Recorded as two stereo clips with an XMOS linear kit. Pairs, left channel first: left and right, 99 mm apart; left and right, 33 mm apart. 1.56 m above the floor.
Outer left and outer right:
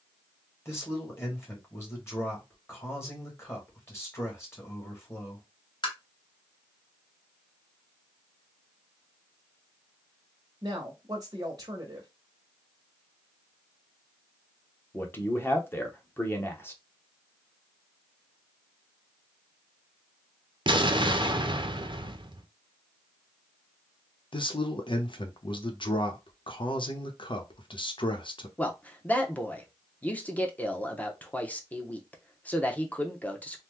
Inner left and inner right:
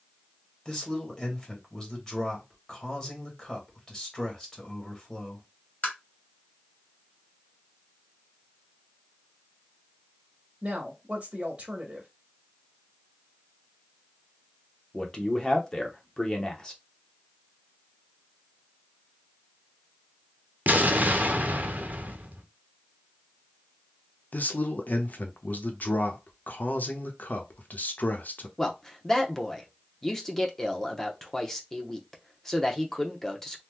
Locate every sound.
0.7 s a man speaking: 25° left (ahead or behind), 1.6 m
5.8 s tapping: 50° left (ahead or behind), 1.8 m
10.6 s a woman speaking: 40° right (ahead or behind), 0.8 m
14.9 s a man speaking: 25° left (ahead or behind), 0.9 m
20.7 s an explosion: 50° right (ahead or behind), 0.6 m
24.3 s a man speaking: 55° left (ahead or behind), 0.8 m
28.6 s a man speaking: 15° left (ahead or behind), 0.8 m